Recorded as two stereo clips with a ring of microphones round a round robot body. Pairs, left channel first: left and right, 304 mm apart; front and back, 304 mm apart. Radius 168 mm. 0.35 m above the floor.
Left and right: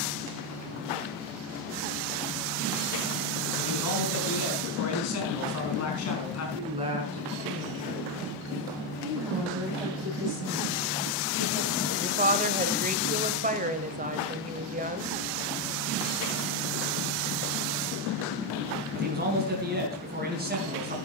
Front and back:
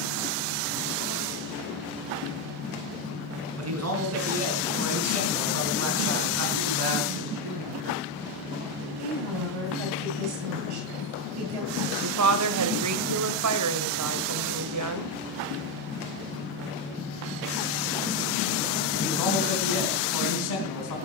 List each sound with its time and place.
3.6 s a man speaking: 140° left, 4.5 m
6.5 s a woman speaking: 165° right, 6 m
9.0 s a woman speaking: 170° right, 10 m
12.0 s a woman speaking: 155° right, 1.4 m
18.9 s a man speaking: 30° right, 3.5 m